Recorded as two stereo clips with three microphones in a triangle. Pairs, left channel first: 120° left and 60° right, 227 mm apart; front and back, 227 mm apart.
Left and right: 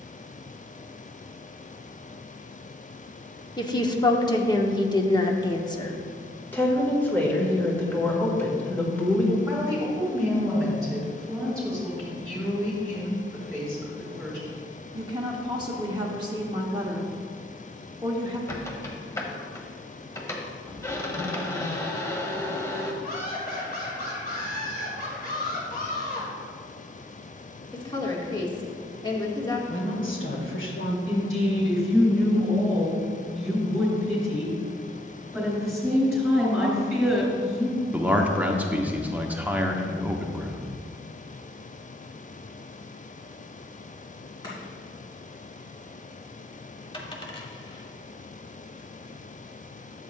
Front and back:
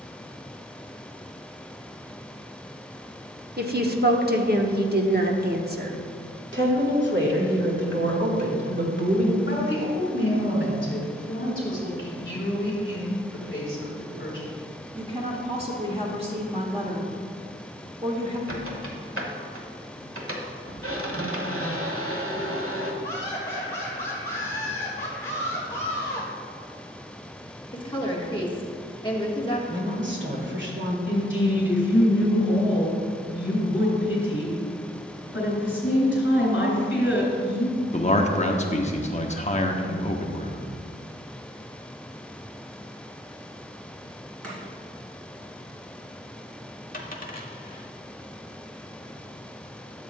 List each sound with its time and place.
3.6 s a woman speaking: 175° right, 0.9 m
6.5 s a woman speaking: 160° right, 1.7 m
9.5 s a woman speaking: 30° left, 3 m
14.9 s a woman speaking: 125° right, 0.9 m
18.5 s a squeak: 165° right, 1.2 m
23.0 s laughter: 75° left, 3.5 m
27.7 s a woman speaking: 60° left, 1.4 m
29.7 s a woman speaking: 145° left, 1.8 m
31.1 s a woman speaking: 30° left, 3.5 m
37.9 s a man speaking: 15° left, 0.7 m
44.4 s chopping: 170° right, 2.5 m
46.9 s a dropped coin: 55° left, 1.0 m